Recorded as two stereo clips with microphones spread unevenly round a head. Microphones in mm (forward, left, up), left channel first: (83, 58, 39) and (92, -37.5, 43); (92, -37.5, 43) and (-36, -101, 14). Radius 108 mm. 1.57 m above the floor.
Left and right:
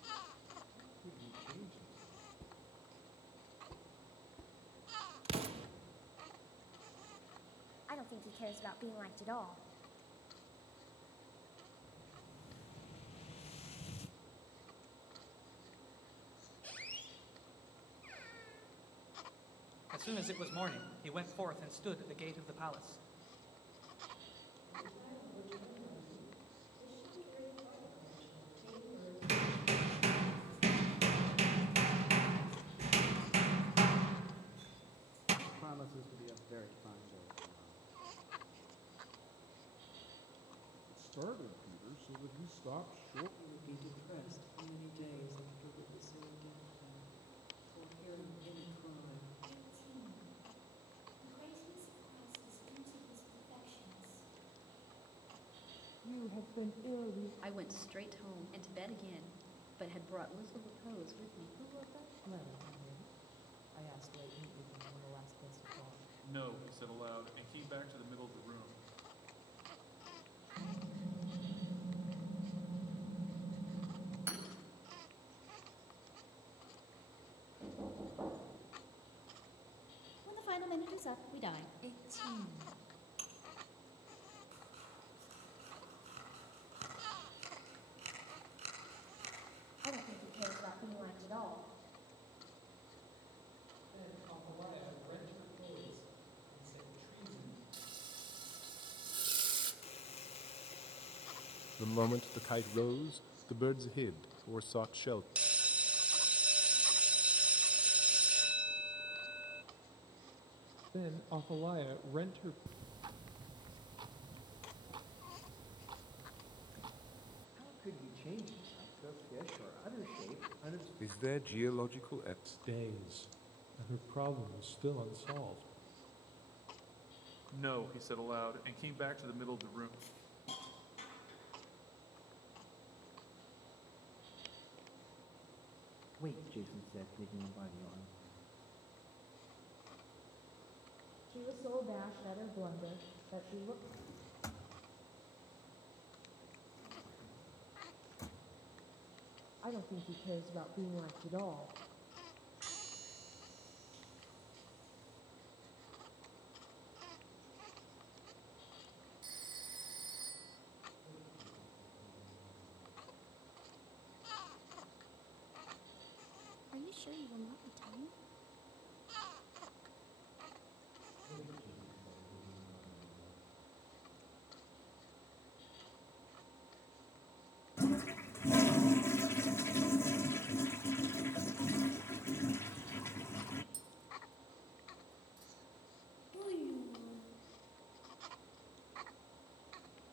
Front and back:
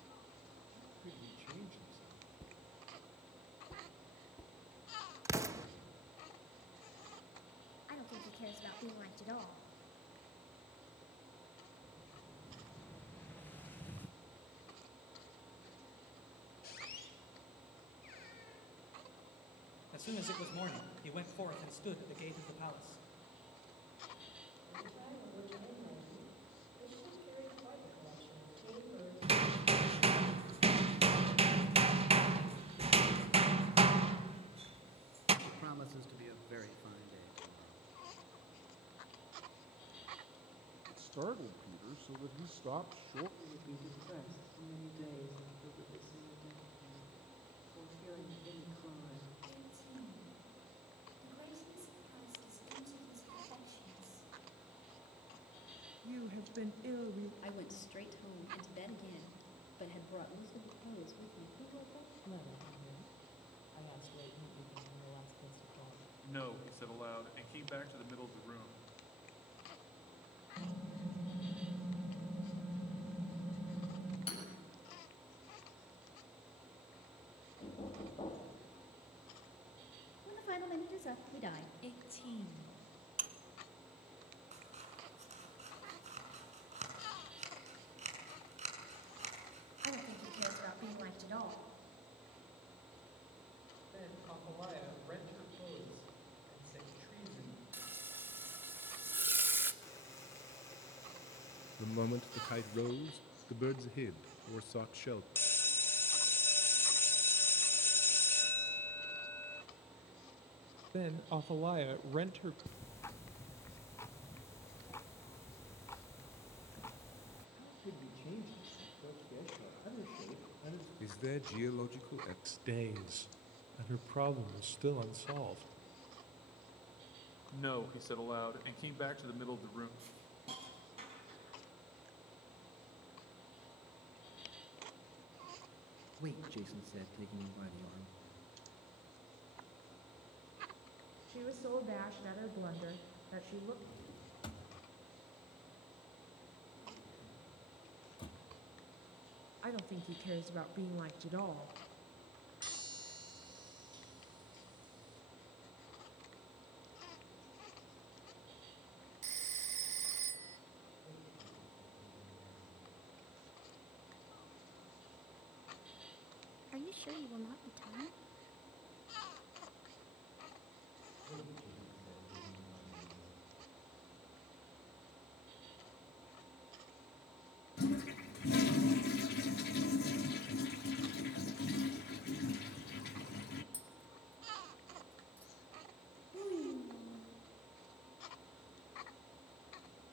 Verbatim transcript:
I don't think he cares about being liked at all. As soon as it was morning, he went forth and stood at the gate of the palace. Promises to be a very fine day. It startled Peter so that he stopped short. He would be depressed for many days after witnessing again or hearing any cry. You have been ill. I went straight home and to bed again, but had brought little repose with me. Who wrote that letter? I asked Leighton again when the last place to call. No, he said aloud, and came back to the middle of the room. When the final minute is up, we die. Eighteen. Being liked at all. Then Athaliah rent her clothes and said treason. The moment the kite rose, the birds hid or sought shelter. Then Athaliah rent her. How could we change it? A fish or other shape. Is there geological stains, and her problem is still unsolved? No, he said aloud, and came back to the middle of the room. Wait, Jason said, taking him by the arm. She was so abashed at her blunder that she looked. I don't think he cares about being liked at all. Are you sure you will not return?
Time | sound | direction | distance
0.7 | a man speaking | 125° right | 2.5 m
2.4 | a whoosh | 20° left | 1.5 m
5.2 | an explosion | 80° right | 1.5 m
7.9 | a woman speaking | 30° left | 1.7 m
11.8 | an explosion | 105° left | 0.8 m
16.6 | a squeak | 20° left | 3.5 m
19.9 | a man speaking | 5° right | 2.5 m
24.7 | a woman speaking | 100° right | 9.5 m
29.2 | hammering | 105° right | 2 m
35.5 | a man speaking | 155° right | 1.4 m
40.9 | a man speaking | 95° right | 0.9 m
43.4 | a woman speaking | 110° left | 3 m
49.5 | a woman speaking | 90° right | 9.5 m
56.0 | a woman speaking | 165° left | 1.4 m
57.4 | a woman speaking | 5° right | 3 m
61.6 | a woman speaking | 30° right | 2 m
66.2 | a man speaking | 45° right | 2.5 m
70.6 | typing on a keyboard | 55° right | 5.5 m
74.3 | hammering | 20° right | 8 m
77.6 | knocking | 15° right | 1.7 m
80.3 | a woman speaking | 85° left | 1.8 m
81.8 | a woman speaking | 25° right | 2 m
83.2 | dishes clattering | 125° right | 1.4 m
84.5 | scissors | 110° right | 6.5 m
89.8 | a woman speaking | 155° right | 3 m
93.9 | a woman speaking | 70° right | 9 m
97.7 | frying | 70° right | 1.6 m
99.8 | a buzzer | 105° left | 2 m
101.8 | a man speaking | 60° left | 0.6 m
105.3 | a bell | 20° right | 0.6 m
110.9 | a woman speaking | 115° right | 0.6 m
112.7 | ticking | 45° right | 0.5 m
117.6 | a man speaking | 5° right | 2.5 m
121.0 | a man speaking | 25° left | 0.8 m
122.5 | a man speaking | 130° right | 1.0 m
127.5 | a man speaking | 30° right | 1.5 m
130.0 | a hiss | 140° left | 4 m
136.2 | a man speaking | 175° left | 1.6 m
141.3 | a woman speaking | 150° right | 1.6 m
143.8 | a drawer | 55° left | 1.2 m
149.6 | a woman speaking | 155° right | 0.9 m
152.6 | a chime | 95° right | 3 m
159.2 | a phone ringing | 120° right | 1.1 m
161.0 | a man speaking | 55° right | 8 m
166.7 | a woman speaking | 70° right | 0.7 m
171.3 | a man speaking | 55° right | 7.5 m
177.8 | a toilet flushing | 30° left | 0.9 m
183.7 | tapping | 50° right | 2.5 m
186.3 | a child speaking | 90° left | 2.5 m